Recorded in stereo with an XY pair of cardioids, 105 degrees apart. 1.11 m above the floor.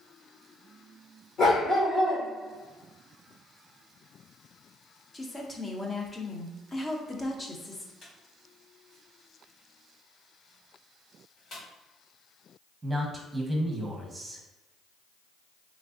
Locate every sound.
1.4 s a dog barking: 55° left, 1.5 m
5.1 s a woman speaking: 20° left, 0.8 m
8.0 s a squeak: 60° left, 1.6 m
12.8 s a woman speaking: 25° right, 1.1 m